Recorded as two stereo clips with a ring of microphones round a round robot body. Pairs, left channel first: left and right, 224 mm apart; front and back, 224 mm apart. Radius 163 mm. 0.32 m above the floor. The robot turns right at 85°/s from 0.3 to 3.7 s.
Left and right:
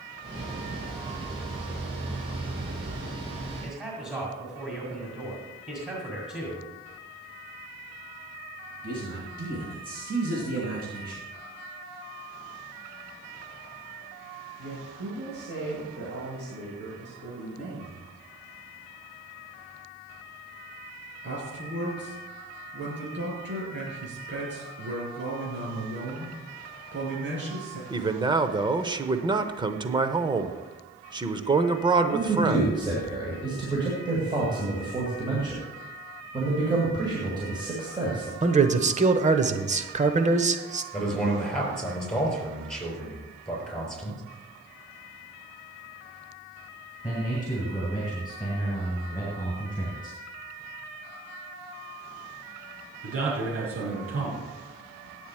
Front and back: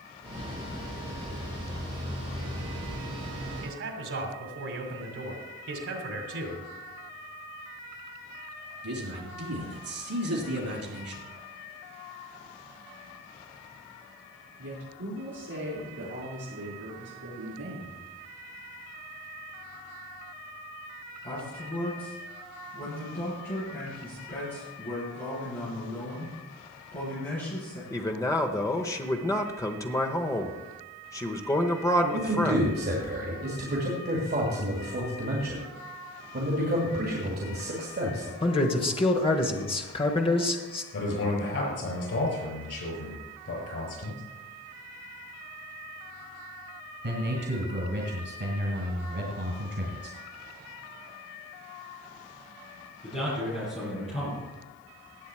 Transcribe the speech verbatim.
His hat was off before he opened the door. His comforter, too. It is an idea that seizes the imagination. Yet who will say that all his labor is wholly vain? Afterwards, when the doctor and his pets were gone and I'm alone, Polynesia said... Even now, though, she would not come to my home. She was going abroad with what friends. What they do, said Perry, is to project their thoughts into the fourth dimension. When they become appreciable to the sixth sense. Hundreds of skilled artisans, carpenters... That is one of the habits I must alter in the children, thought Constance. Then they too grow rich and spend their money on red cloth and trinkets. The doctor had some in the tongue.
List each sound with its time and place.
3.6 s a man speaking: 175° left, 2 m; by 6.7 s straight behind, 2 m
8.8 s a man speaking: 150° right, 3.5 m
14.6 s a woman speaking: 145° right, 6.5 m
21.2 s a man speaking: 55° right, 5 m
27.9 s a man speaking: 55° right, 0.9 m
32.0 s a man speaking: 155° right, 1.9 m
38.4 s a man speaking: 50° right, 1.0 m
40.9 s a man speaking: 5° left, 6.5 m
47.0 s a man speaking: 160° left, 2 m
53.0 s a man speaking: 70° right, 5.5 m